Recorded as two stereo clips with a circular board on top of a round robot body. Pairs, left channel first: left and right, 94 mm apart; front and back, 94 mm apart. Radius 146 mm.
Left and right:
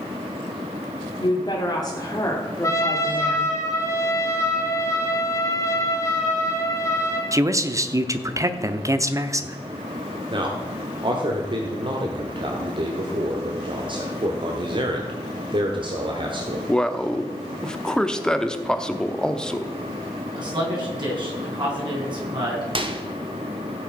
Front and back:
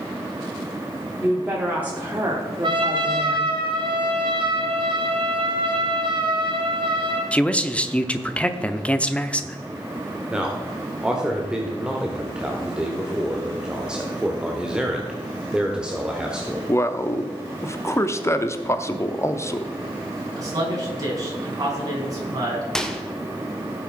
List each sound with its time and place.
1.2 s a woman speaking: 100° left, 2 m; by 3.5 s 175° right, 1.7 m
2.6 s a trumpet: 150° left, 2.0 m
7.3 s a man speaking: 65° right, 1.0 m
10.3 s a man speaking: 100° right, 1.5 m
16.7 s a man speaking: 15° left, 1.1 m
20.4 s a man speaking: 130° right, 4.5 m
22.8 s a microwave: 80° right, 1.3 m